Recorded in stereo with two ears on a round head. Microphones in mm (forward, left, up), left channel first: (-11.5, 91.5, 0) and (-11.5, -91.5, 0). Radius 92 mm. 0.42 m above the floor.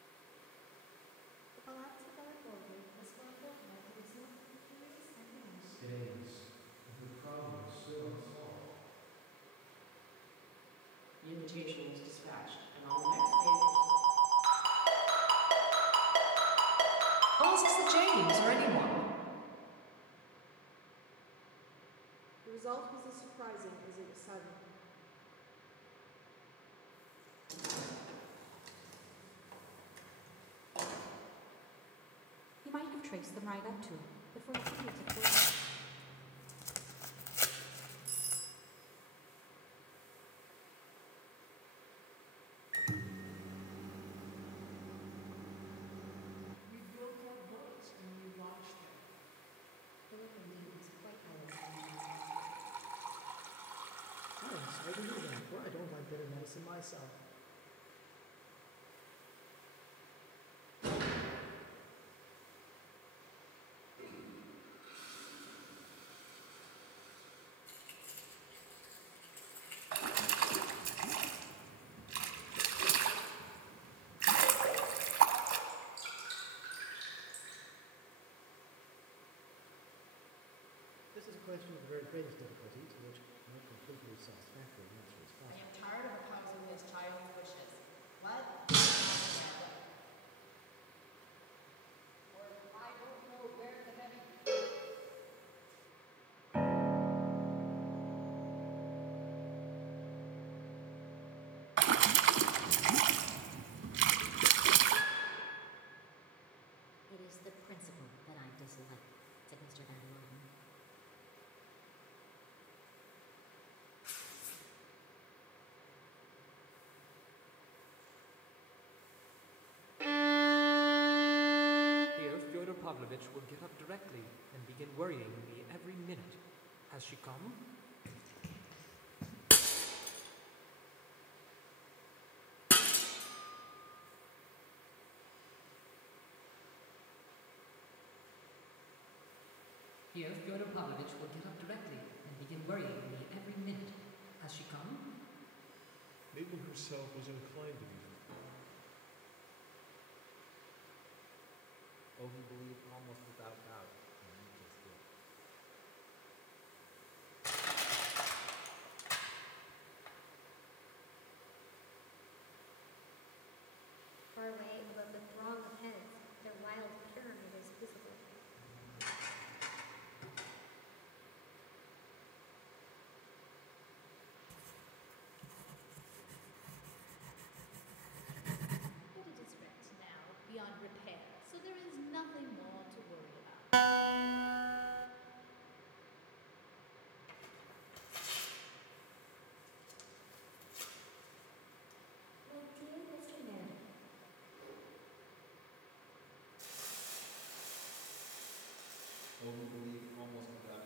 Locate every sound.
1.6 s a woman speaking: 5° right (ahead or behind), 1.0 m; by 5.8 s 25° left (ahead or behind), 3 m
5.6 s a man speaking: 70° right (ahead or behind), 5.5 m
11.2 s a woman speaking: 75° right (ahead or behind), 4.5 m
12.9 s a phone ringing: 35° right (ahead or behind), 0.6 m
14.4 s a ringtone: 60° right (ahead or behind), 4 m
17.4 s a woman speaking: 50° right (ahead or behind), 2.5 m
22.5 s a woman speaking: 25° right (ahead or behind), 1.0 m
27.5 s a door slam: 55° right (ahead or behind), 2.5 m
32.6 s a woman speaking: centre (ahead or behind), 1.0 m
34.5 s tearing paper: 15° left (ahead or behind), 0.7 m
38.0 s a doorbell: 30° right (ahead or behind), 1.6 m
42.7 s a microwave: 20° right (ahead or behind), 0.5 m
46.7 s a woman speaking: 50° right (ahead or behind), 3.5 m
50.1 s a woman speaking: 50° left (ahead or behind), 2.5 m
51.5 s a running tap: 10° right (ahead or behind), 0.6 m
54.4 s a man speaking: 20° left (ahead or behind), 1.0 m
60.8 s a whoosh: 55° right (ahead or behind), 5 m
64.0 s a toilet flushing: 55° right (ahead or behind), 5.5 m
67.7 s keys jangling: 10° left (ahead or behind), 1.8 m
69.9 s a splash: 85° right, 1.0 m
75.7 s dripping: 65° right (ahead or behind), 6.5 m
81.2 s a man speaking: 40° right (ahead or behind), 0.9 m
85.5 s a woman speaking: 60° left (ahead or behind), 2.5 m
88.7 s breaking glass: 65° right (ahead or behind), 2 m
92.3 s a woman speaking: 5° right (ahead or behind), 6.5 m
94.5 s a cowbell: 10° right (ahead or behind), 4.5 m
96.5 s a piano: 10° right (ahead or behind), 1.3 m
101.8 s a splash: 60° right (ahead or behind), 0.6 m
105.0 s a piano: 10° right (ahead or behind), 1.5 m
107.1 s a woman speaking: 20° left (ahead or behind), 1.0 m
114.0 s tearing paper: 85° left, 2 m
120.0 s a violin: 10° right (ahead or behind), 0.7 m
122.2 s a man speaking: 10° right (ahead or behind), 0.8 m
128.1 s running footsteps: 45° left (ahead or behind), 1.7 m; by 129.3 s centre (ahead or behind), 1.3 m
129.5 s breaking glass: 10° left (ahead or behind), 0.9 m
133.2 s a bell: 75° left (ahead or behind), 3 m
140.1 s a man speaking: 55° left (ahead or behind), 2.5 m
146.3 s a man speaking: 40° right (ahead or behind), 1.0 m
148.3 s a piano: 30° right (ahead or behind), 2 m
152.2 s a man speaking: 10° left (ahead or behind), 0.8 m
157.4 s crushing: 15° left (ahead or behind), 1.7 m
164.4 s a woman speaking: 55° left (ahead or behind), 1.2 m
168.6 s dishes clattering: 60° left (ahead or behind), 1.5 m
174.5 s writing: 75° right (ahead or behind), 0.6 m
179.2 s a woman speaking: 35° left (ahead or behind), 1.1 m
183.7 s a guitar: 65° right (ahead or behind), 0.7 m
187.3 s tearing paper: 25° left (ahead or behind), 1.9 m
192.5 s a woman speaking: 40° right (ahead or behind), 2 m
194.5 s a whoosh: 45° right (ahead or behind), 6.5 m
196.6 s frying: 20° right (ahead or behind), 7.5 m
199.4 s a man speaking: 45° right (ahead or behind), 6.5 m